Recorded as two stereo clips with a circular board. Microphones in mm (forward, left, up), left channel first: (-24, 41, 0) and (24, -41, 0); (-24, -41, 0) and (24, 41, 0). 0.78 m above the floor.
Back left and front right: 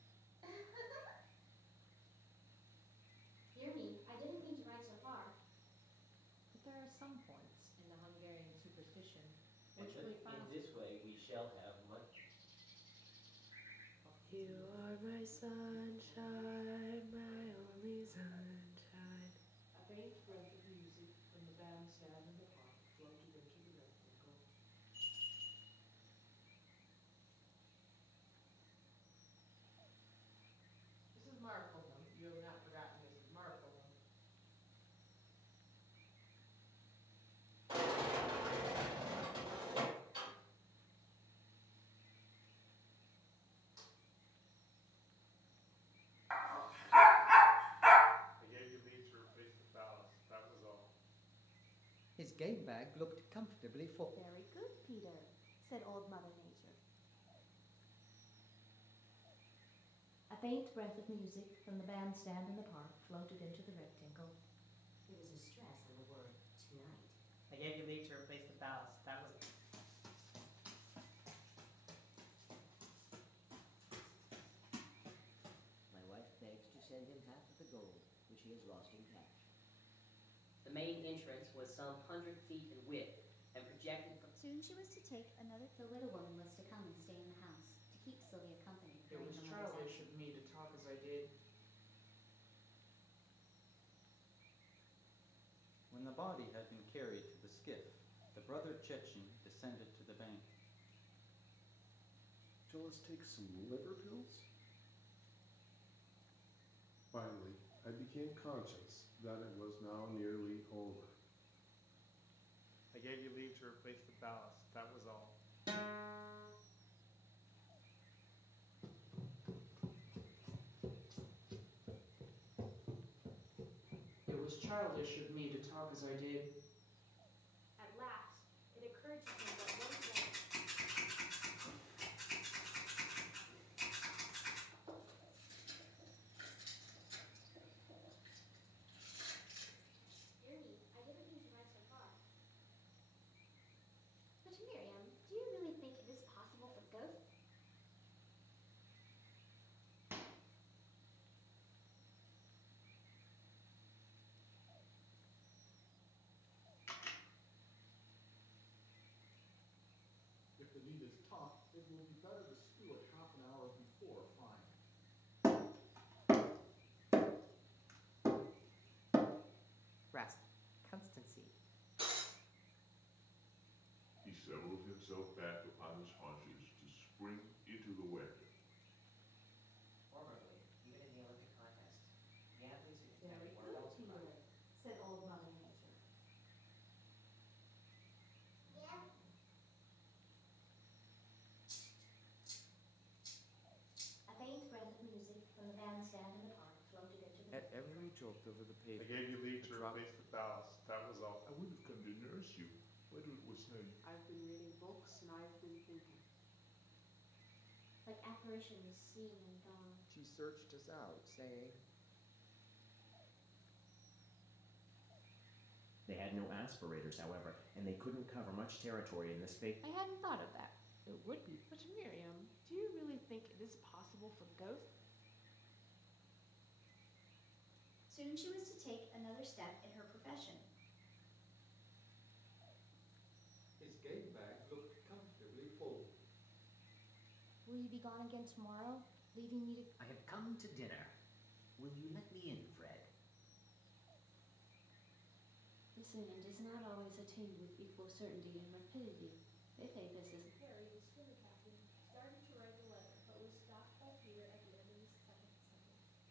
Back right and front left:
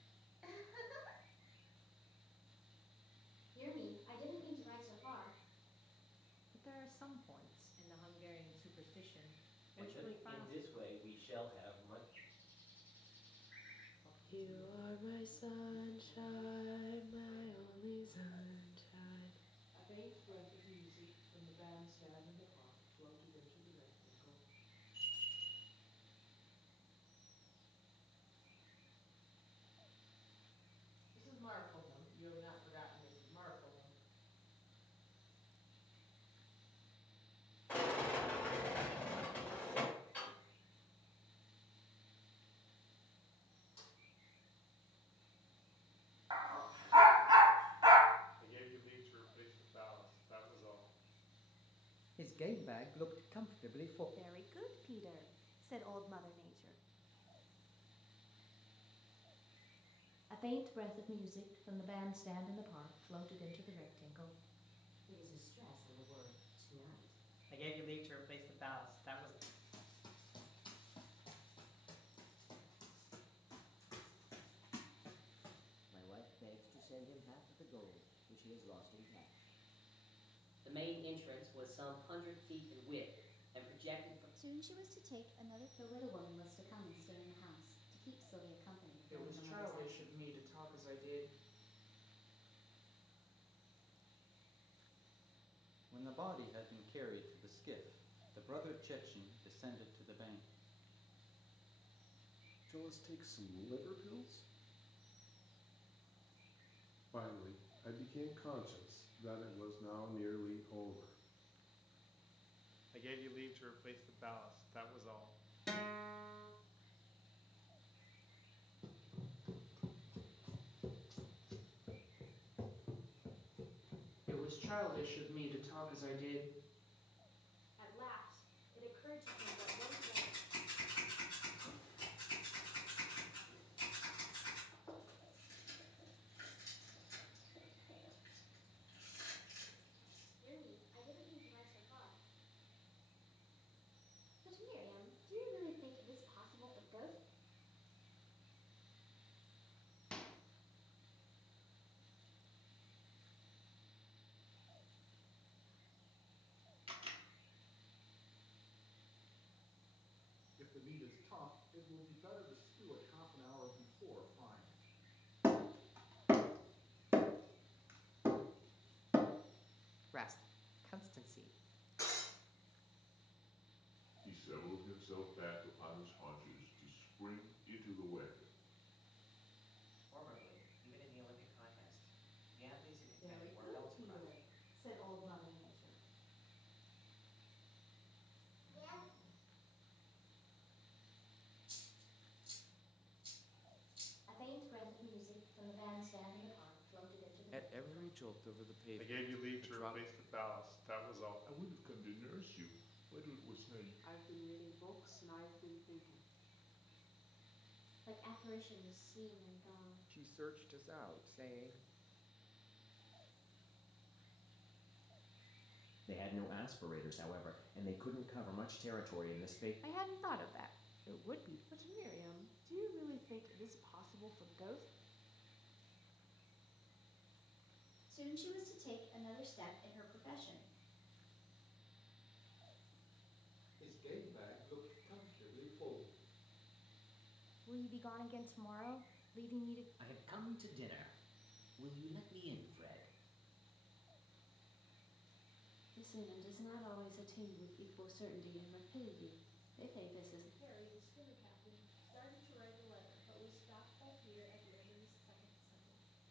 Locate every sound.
0.4 s a giggle: 30° right, 3 m
3.5 s a woman speaking: 80° right, 3 m
6.5 s a woman speaking: 40° right, 0.7 m
9.8 s a man speaking: 45° right, 4 m
12.1 s a bird: 50° right, 4 m
14.1 s singing: 120° right, 0.6 m
19.7 s a woman speaking: 135° right, 2.5 m
24.9 s a bell: 80° right, 4 m
31.1 s a woman speaking: 105° right, 3.5 m
37.7 s a rattle: 45° right, 3.5 m
43.8 s a snare drum: 110° right, 2.5 m
46.3 s a dog barking: 30° left, 1.1 m
48.4 s a man speaking: 110° right, 3.5 m
52.2 s a man speaking: 140° right, 0.7 m
54.2 s a woman speaking: 140° left, 0.7 m
60.3 s a woman speaking: 125° left, 0.9 m
65.1 s a woman speaking: 35° left, 2 m
67.5 s a man speaking: 45° right, 1.2 m
69.4 s running footsteps: 165° right, 2 m; by 75.6 s 60° right, 4 m
75.9 s a man speaking: 170° right, 0.9 m
80.7 s a man speaking: 65° left, 2.0 m
84.4 s a woman speaking: 65° left, 0.6 m
85.8 s a woman speaking: 165° right, 1.3 m
89.1 s a woman speaking: 5° left, 2 m
95.9 s a man speaking: 80° left, 0.9 m
102.7 s a man speaking: 175° right, 1.0 m
107.1 s a man speaking: 175° left, 0.9 m
112.9 s a man speaking: 130° left, 0.7 m
115.7 s a guitar: 35° right, 1.4 m
118.8 s running footsteps: 35° left, 1.4 m; by 125.1 s 70° right, 3 m
124.3 s a woman speaking: 45° right, 4 m
127.8 s a woman speaking: 130° right, 2.5 m
129.3 s scissors: 150° right, 3 m
134.7 s chewing: 70° right, 4.5 m
140.4 s a woman speaking: 65° right, 4 m
144.4 s a woman speaking: 30° left, 1.5 m
150.1 s a microwave: 55° right, 0.7 m
156.9 s a camera shutter: 60° left, 1.1 m
160.6 s a man speaking: 125° left, 2 m
165.4 s hammering: 5° right, 1.1 m
170.1 s a man speaking: 160° left, 0.6 m
172.0 s breaking glass: 65° right, 2 m
174.2 s a man speaking: 140° right, 2.5 m
180.1 s a man speaking: 35° right, 4.5 m
183.2 s a woman speaking: 75° right, 3 m
188.7 s a child speaking: 50° right, 3.5 m
191.7 s a dropped coin: 80° left, 2.5 m
194.3 s a woman speaking: 175° right, 3 m
197.5 s a man speaking: 150° left, 0.5 m
199.0 s a man speaking: 150° left, 1.3 m
201.5 s a man speaking: 100° left, 0.9 m
204.0 s a woman speaking: straight behind, 1.3 m
208.1 s a woman speaking: 175° right, 1.5 m
210.1 s a woman speaking: 130° left, 0.6 m
216.1 s a man speaking: 105° right, 0.6 m
219.8 s a woman speaking: 70° right, 0.5 m
221.7 s a woman speaking: 40° left, 0.8 m
228.1 s a woman speaking: 145° right, 2.5 m
233.8 s a man speaking: 125° right, 2.5 m
237.7 s a woman speaking: 50° right, 0.6 m
240.0 s a man speaking: 60° left, 1.1 m
246.0 s a woman speaking: 85° right, 1.2 m
250.6 s a woman speaking: 70° right, 4 m